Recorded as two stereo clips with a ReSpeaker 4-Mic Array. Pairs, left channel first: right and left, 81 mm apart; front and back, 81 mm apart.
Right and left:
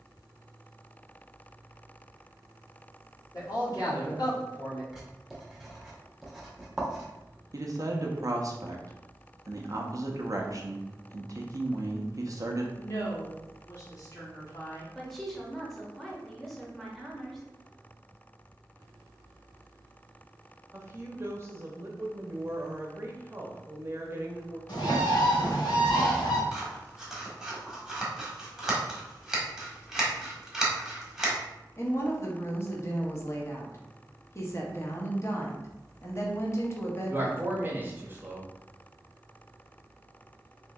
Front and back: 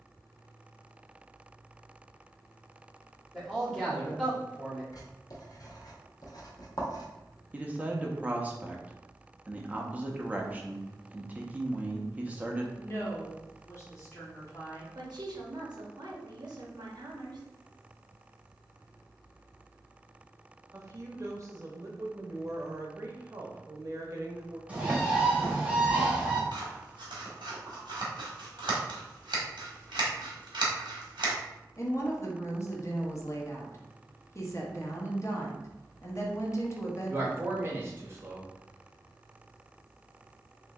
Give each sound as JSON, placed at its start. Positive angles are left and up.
{"t": 3.3, "sound": "a man speaking", "azimuth_deg": -105, "distance_m": 1.9}
{"t": 4.9, "sound": "writing", "azimuth_deg": 5, "distance_m": 0.9}
{"t": 7.5, "sound": "a man speaking", "azimuth_deg": 115, "distance_m": 0.7}
{"t": 12.8, "sound": "a woman speaking", "azimuth_deg": -50, "distance_m": 1.2}
{"t": 14.9, "sound": "a woman speaking", "azimuth_deg": -175, "distance_m": 1.1}
{"t": 20.7, "sound": "a woman speaking", "azimuth_deg": 140, "distance_m": 0.9}
{"t": 24.7, "sound": "a bird", "azimuth_deg": -105, "distance_m": 1.4}
{"t": 26.5, "sound": "scissors", "azimuth_deg": 175, "distance_m": 1.1}
{"t": 31.8, "sound": "a woman speaking", "azimuth_deg": -45, "distance_m": 0.9}
{"t": 37.1, "sound": "a man speaking", "azimuth_deg": 140, "distance_m": 1.1}